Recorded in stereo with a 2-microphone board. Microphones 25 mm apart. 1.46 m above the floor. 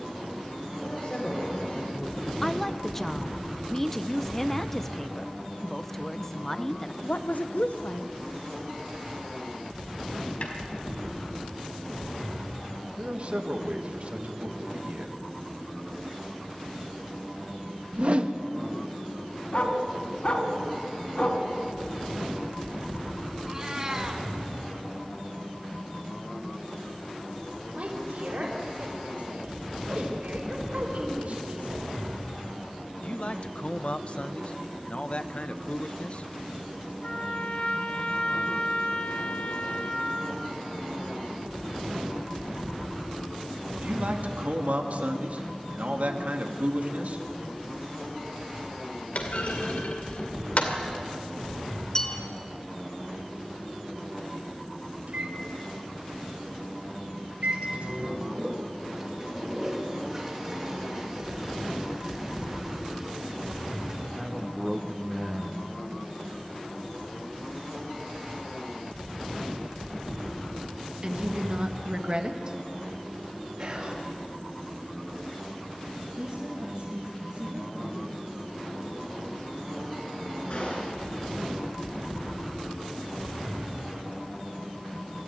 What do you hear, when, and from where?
0.8 s a man speaking: 50° left (ahead or behind), 4 m; by 2.6 s 70° left (ahead or behind), 3 m
2.4 s a woman speaking: 10° left (ahead or behind), 0.6 m
7.0 s a woman speaking: 85° left, 0.9 m
10.4 s a snare drum: 65° left (ahead or behind), 4.5 m
13.0 s a man speaking: 50° right (ahead or behind), 1.6 m
17.9 s a whoosh: 50° right (ahead or behind), 0.9 m
19.5 s a dog barking: 50° left (ahead or behind), 3.5 m
23.4 s a cat meowing: 25° right (ahead or behind), 3 m
27.7 s a woman speaking: 60° right (ahead or behind), 4 m
33.0 s a man speaking: 50° left (ahead or behind), 0.8 m
37.0 s a trumpet: 60° left (ahead or behind), 1.8 m
43.8 s a man speaking: 65° right (ahead or behind), 2.0 m
49.1 s a clunk: 65° left (ahead or behind), 2.5 m
52.0 s a bell: 30° left (ahead or behind), 2 m
55.1 s a microwave: 85° right, 5 m
58.2 s a toilet flushing: 15° right (ahead or behind), 2.5 m
64.1 s a man speaking: centre (ahead or behind), 1.3 m
71.0 s a woman speaking: 35° right (ahead or behind), 1.8 m
73.6 s whispering: 40° right (ahead or behind), 2.5 m
76.2 s a woman speaking: 50° right (ahead or behind), 3 m
80.5 s a gunshot: 50° left (ahead or behind), 7.5 m